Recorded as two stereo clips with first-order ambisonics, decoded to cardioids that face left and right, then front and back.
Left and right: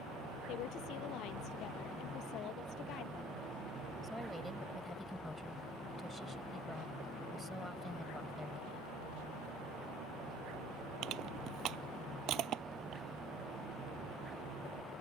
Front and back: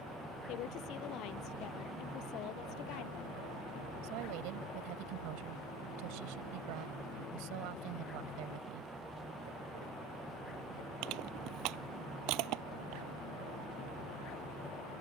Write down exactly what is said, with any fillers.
They were to see the lines together, and Priscilla was to guide them. So I waited with heavy composure till she should be brought, who so often had walked their way.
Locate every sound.
0.5 s a woman speaking: 45° left
4.0 s a woman speaking: straight behind
11.0 s crushing: 145° right